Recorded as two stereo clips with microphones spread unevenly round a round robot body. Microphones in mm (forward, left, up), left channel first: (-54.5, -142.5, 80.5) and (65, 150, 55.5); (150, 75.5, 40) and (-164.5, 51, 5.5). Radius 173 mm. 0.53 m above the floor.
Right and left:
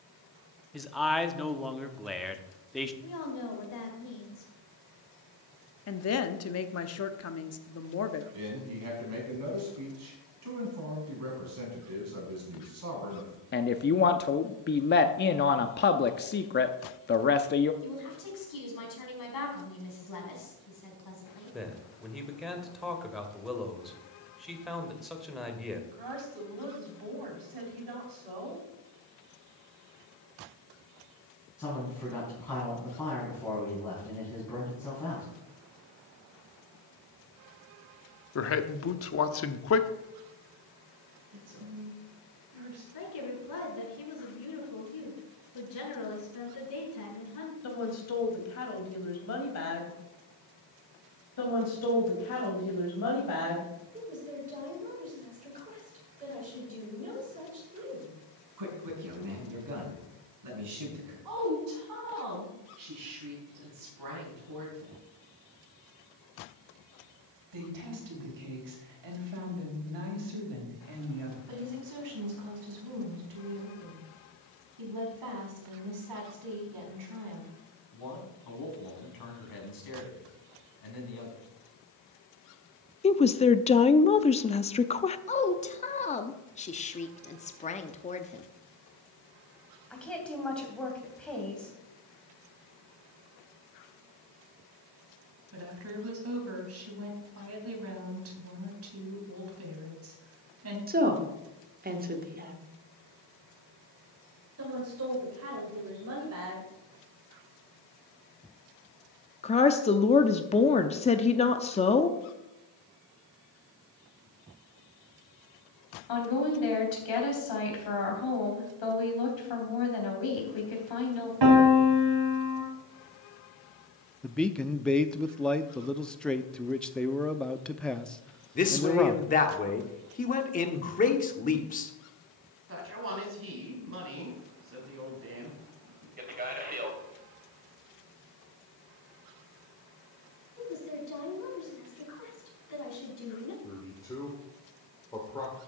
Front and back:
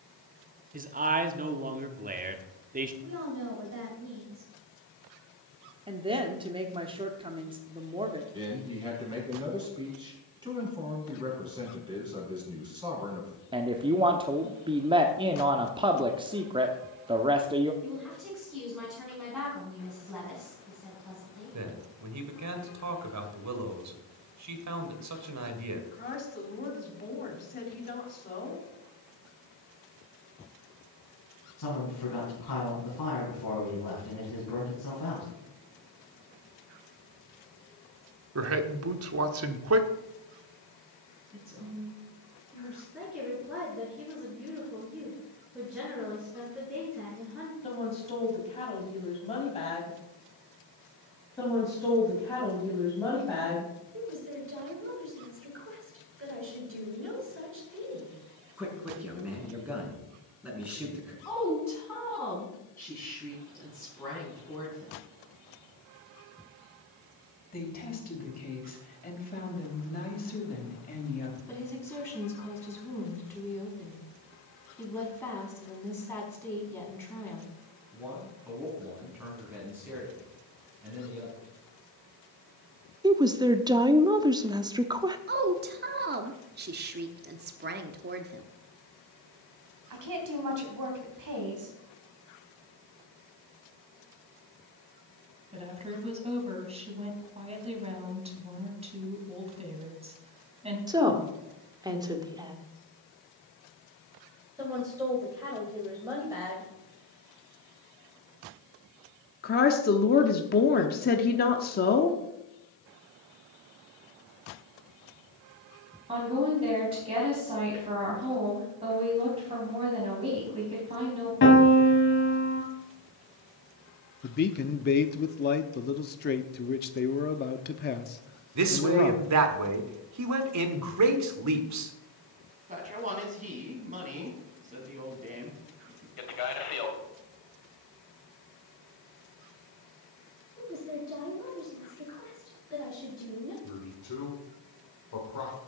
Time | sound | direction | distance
0.7 | a man speaking | 150° left | 1.1 m
3.0 | a woman speaking | 130° right | 2.5 m
5.9 | a woman speaking | 115° right | 1.1 m
8.3 | a man speaking | 110° left | 6 m
13.5 | a man speaking | 135° right | 0.8 m
17.8 | a woman speaking | 85° right | 5 m
21.5 | a man speaking | 155° left | 1.9 m
25.9 | a woman speaking | 70° left | 4 m
31.6 | a man speaking | 30° right | 4.5 m
38.4 | a man speaking | 155° right | 1.0 m
41.3 | a woman speaking | 105° left | 5.5 m
42.9 | a woman speaking | 90° right | 6.5 m
47.6 | a woman speaking | 70° right | 3.5 m
51.4 | a woman speaking | 80° right | 3.5 m
53.9 | a woman speaking | 135° left | 6.5 m
58.6 | a man speaking | 100° left | 5.5 m
61.2 | a woman speaking | 85° left | 4.5 m
67.5 | a woman speaking | 70° left | 4 m
71.5 | a woman speaking | 90° left | 5 m
77.9 | a man speaking | 90° right | 4.5 m
83.0 | a woman speaking | 155° right | 0.6 m
85.3 | a woman speaking | 175° right | 0.8 m
89.9 | a woman speaking | 160° left | 3 m
95.5 | a woman speaking | 115° left | 3.5 m
100.9 | a woman speaking | 115° left | 1.7 m
104.6 | a woman speaking | 105° left | 2.5 m
109.4 | a woman speaking | 45° right | 0.8 m
116.1 | a woman speaking | 100° right | 4 m
121.4 | a piano | 60° left | 2.5 m
124.2 | a man speaking | 20° right | 0.6 m
128.6 | a man speaking | 175° right | 1.3 m
132.7 | a man speaking | 120° left | 4 m
136.2 | a man speaking | 5° left | 3 m
140.6 | a woman speaking | 75° right | 6 m
143.6 | a man speaking | 30° right | 2 m